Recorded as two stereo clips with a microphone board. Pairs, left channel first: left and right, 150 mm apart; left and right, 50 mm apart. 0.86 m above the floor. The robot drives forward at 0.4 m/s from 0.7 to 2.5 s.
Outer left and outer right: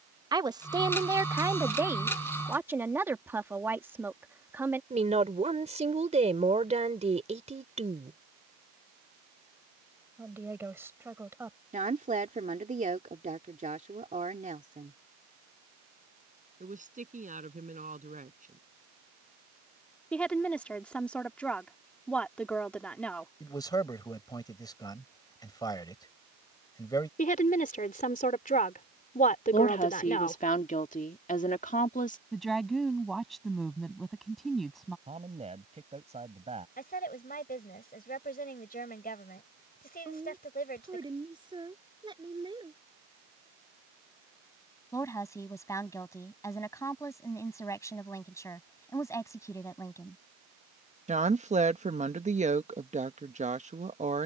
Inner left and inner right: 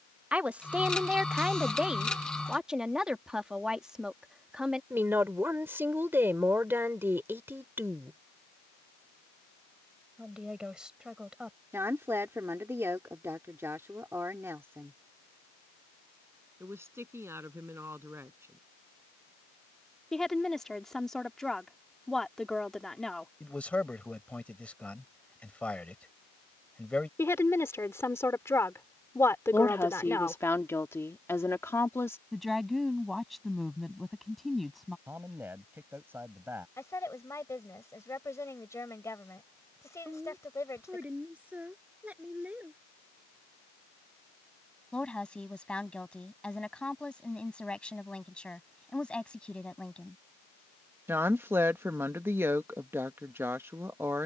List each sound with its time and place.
0.3 s a woman speaking: 25° right (ahead or behind); by 4.8 s 15° right (ahead or behind)
4.9 s a woman speaking: 50° right (ahead or behind)
10.2 s a woman speaking: 15° right (ahead or behind)
11.7 s a woman speaking: 55° right (ahead or behind)
16.6 s a woman speaking: 60° right (ahead or behind)
20.1 s a woman speaking: 10° left (ahead or behind)
23.4 s a man speaking: 25° left (ahead or behind)
27.2 s a woman speaking: 60° left (ahead or behind)
29.5 s a woman speaking: 60° left (ahead or behind)
32.3 s a woman speaking: centre (ahead or behind)
35.1 s a man speaking: 45° right (ahead or behind)
36.8 s a woman speaking: 75° left (ahead or behind)
40.0 s a woman speaking: 30° right (ahead or behind)
44.9 s a woman speaking: 20° left (ahead or behind)
51.1 s a woman speaking: 50° right (ahead or behind)